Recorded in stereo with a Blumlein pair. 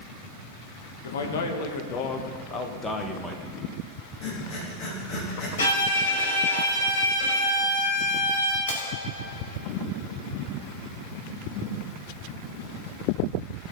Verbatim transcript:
If I die like a dog, I'll die in my booty.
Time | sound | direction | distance
1.0 | a man speaking | 65° left | 1.8 m
4.2 | breathing | 40° left | 3 m
5.6 | a violin | 60° left | 4 m
8.7 | breaking glass | 65° left | 3 m